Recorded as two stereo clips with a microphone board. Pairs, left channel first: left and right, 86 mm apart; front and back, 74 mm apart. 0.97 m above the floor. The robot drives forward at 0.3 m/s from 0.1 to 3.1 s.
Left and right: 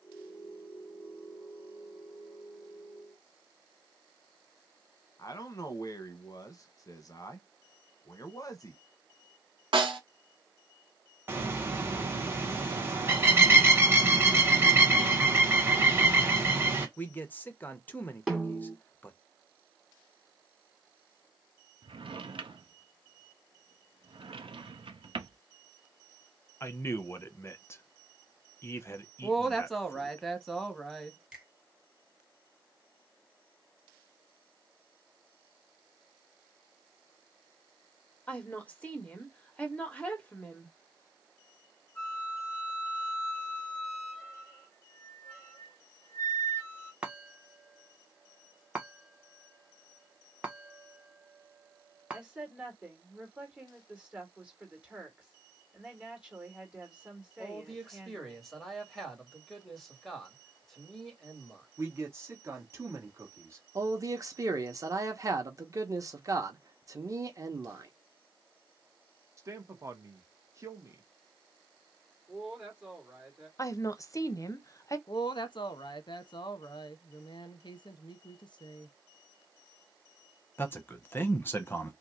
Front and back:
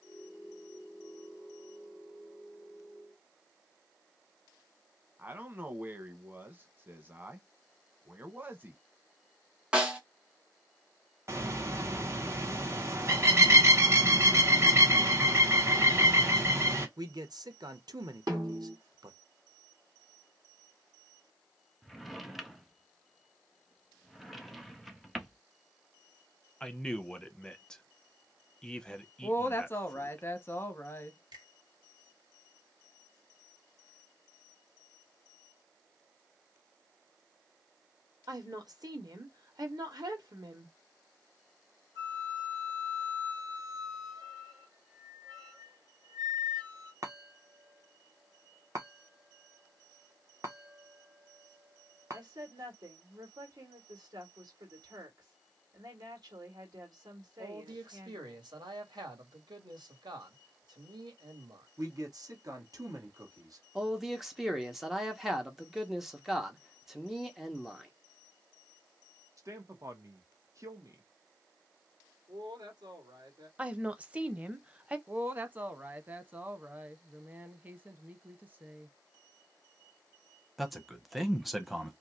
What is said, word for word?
I don't know where he was, says I. Where was he? We'd get sick on too many cookies, but... I knew what it meant. Eve had eaten Oh, that's that all food. right, that's all right. I have not seen him. I have not heard from him. I said nothing, reflecting that the stuff was for the Turks, and they naturally had to have some say in the experience that I have had of the goodness of God to me and mine. We'd get sick on too many cookies. Oh, the experience that I have had of the goodness of God to me and mine. Stamp upon me, kill me. Oh, that's all right. That... I have not seen him. I've... Oh, that's all right, that's all right, the man hastened meekly to say. That's a good thing, said Comet.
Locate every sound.
5.2 s a man speaking: 120° left, 0.9 m
9.7 s a snare drum: 105° right, 1.2 m
11.3 s a bird: 145° right, 1.2 m
17.0 s a man speaking: 160° left, 0.8 m
18.3 s a snare drum: 175° right, 2 m
21.8 s a drawer: 90° right, 0.6 m
26.6 s a man speaking: 70° left, 0.6 m
29.2 s a woman speaking: 5° left, 0.8 m
31.3 s a finger snap: 170° right, 2 m
38.3 s a woman speaking: 160° left, 1.3 m
42.0 s a flute: 155° left, 1.4 m
47.0 s a chime: 165° right, 1.3 m
52.1 s a woman speaking: 165° right, 1.9 m
57.4 s a man speaking: straight behind, 1.7 m
61.8 s a man speaking: 150° right, 1.4 m
63.8 s a man speaking: 100° right, 1.0 m
69.4 s a man speaking: 140° right, 1.1 m
72.3 s a woman speaking: 165° right, 1.9 m
73.6 s a woman speaking: 115° left, 0.6 m
75.1 s a woman speaking: 115° left, 0.7 m
80.6 s a man speaking: 95° left, 0.7 m